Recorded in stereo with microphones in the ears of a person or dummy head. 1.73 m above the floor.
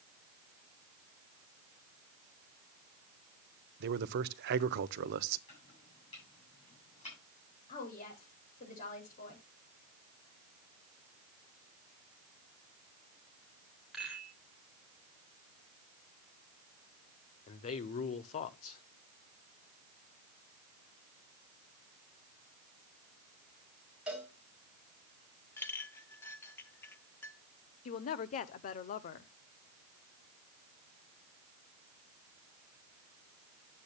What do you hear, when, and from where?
3.8 s a man speaking: 60° right (ahead or behind), 0.7 m
5.5 s chopping: 40° left (ahead or behind), 8 m
7.7 s a woman speaking: 50° left (ahead or behind), 8 m
13.9 s a rattle: centre (ahead or behind), 4.5 m
17.5 s a man speaking: 45° left (ahead or behind), 1.0 m
24.1 s a cowbell: 5° right (ahead or behind), 3 m
25.6 s a clink: 15° left (ahead or behind), 0.9 m
27.9 s a woman speaking: 50° left (ahead or behind), 0.9 m